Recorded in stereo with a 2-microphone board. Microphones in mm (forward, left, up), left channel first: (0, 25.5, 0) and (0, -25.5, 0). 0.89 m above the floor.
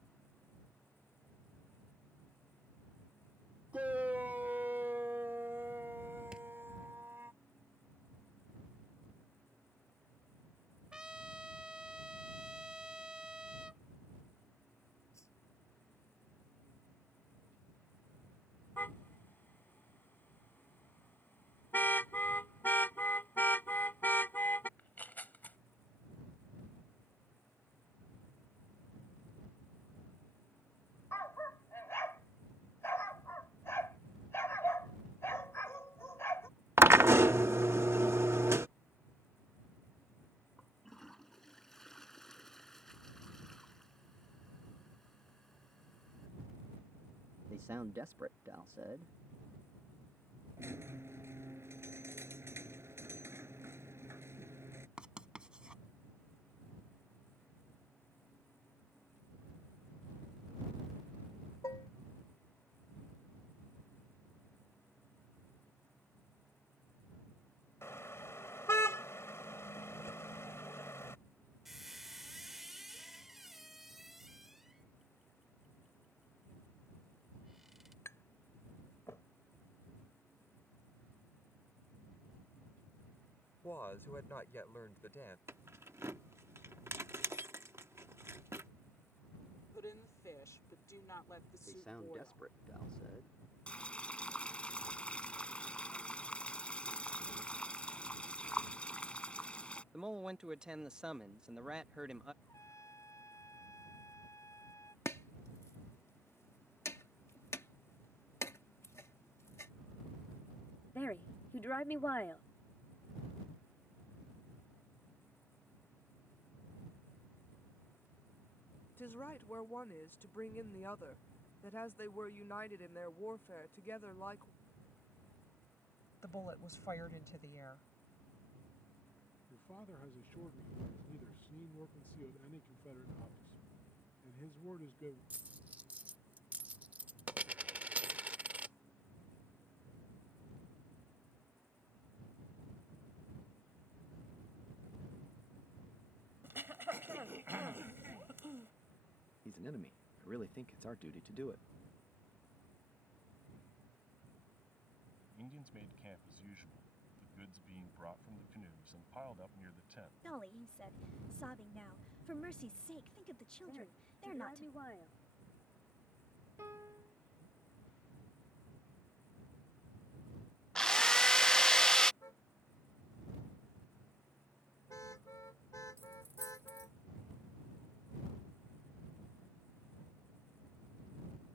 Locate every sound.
3.7 s a shout: 30° right (ahead or behind); by 7.3 s 45° right (ahead or behind)
6.3 s a thud: 15° right (ahead or behind)
10.9 s a trumpet: 15° right (ahead or behind)
15.1 s a whoosh: 65° left (ahead or behind)
18.8 s a car horn: 35° left (ahead or behind)
24.8 s tearing paper: 35° left (ahead or behind)
31.1 s a dog barking: 55° left (ahead or behind)
36.8 s a drill: 55° right (ahead or behind)
40.6 s a toilet flushing: 5° left (ahead or behind)
47.5 s a man speaking: 65° right (ahead or behind)
50.6 s a squeak: 55° right (ahead or behind)
55.0 s writing: 20° right (ahead or behind)
61.6 s dishes clattering: 80° left
67.8 s a car horn: 60° left (ahead or behind)
71.7 s a squeak: 5° right (ahead or behind)
78.0 s tapping: 60° left (ahead or behind)
83.6 s a woman speaking: 45° left (ahead or behind)
85.5 s keys jangling: 60° right (ahead or behind)
89.7 s a woman speaking: 75° left (ahead or behind)
91.7 s a man speaking: 20° left (ahead or behind)
93.7 s boiling: 25° left (ahead or behind)
99.9 s a man speaking: 15° right (ahead or behind)
102.4 s a trumpet: 90° left
105.0 s chopping: 60° left (ahead or behind)
111.0 s a woman speaking: 40° left (ahead or behind)
119.0 s a woman speaking: 40° left (ahead or behind)
126.2 s a woman speaking: 65° left (ahead or behind)
129.5 s a man speaking: 35° left (ahead or behind)
135.3 s a dropped coin: 30° right (ahead or behind)
146.4 s throat clearing: 45° right (ahead or behind)
149.4 s a man speaking: 30° left (ahead or behind)
155.3 s a man speaking: 25° right (ahead or behind)
160.2 s a woman speaking: 20° left (ahead or behind)
163.7 s a woman speaking: 50° left (ahead or behind)
166.6 s a piano: 70° right (ahead or behind)
170.8 s a drill: 15° left (ahead or behind)
172.2 s a car horn: 85° left
176.0 s keys jangling: 50° right (ahead or behind)